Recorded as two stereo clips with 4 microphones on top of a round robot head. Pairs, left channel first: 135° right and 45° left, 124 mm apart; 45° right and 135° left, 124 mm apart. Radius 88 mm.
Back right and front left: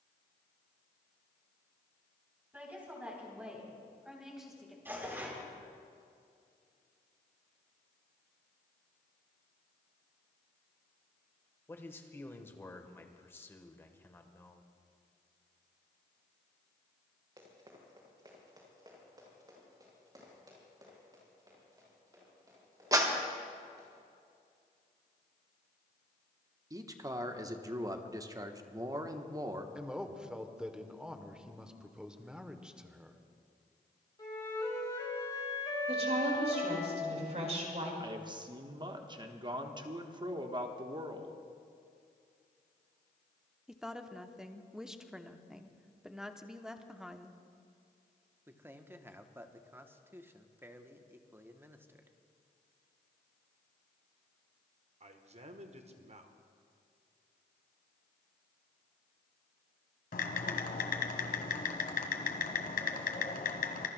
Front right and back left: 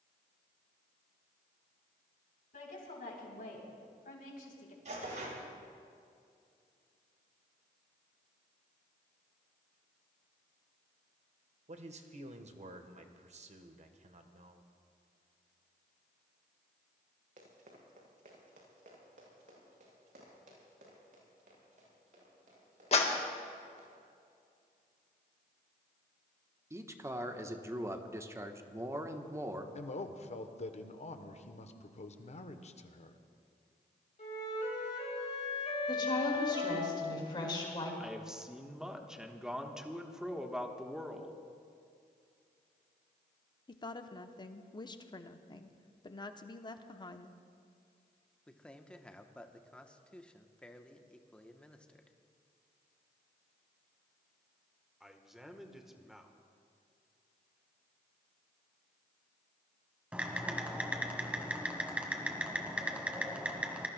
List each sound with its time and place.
2.5 s a woman speaking: 30° right, 4.5 m; by 4.8 s 45° right, 3.5 m
4.8 s tearing paper: 120° left, 3.5 m
11.7 s a man speaking: 155° left, 1.6 m
17.4 s running footsteps: 105° left, 4 m; by 23.9 s 110° left, 11 m
22.9 s a clap: 15° right, 1.9 m
26.7 s a man speaking: 85° left, 1.2 m
29.8 s a man speaking: 35° right, 1.2 m
34.2 s a flute: 75° right, 3.5 m
35.9 s a woman speaking: 10° left, 4.5 m
38.0 s a man speaking: 55° left, 1.4 m
43.7 s a woman speaking: 40° right, 1.0 m
48.5 s a man speaking: 20° left, 1.1 m
55.0 s a man speaking: 50° left, 1.5 m
60.1 s typing on a keyboard: 145° right, 1.5 m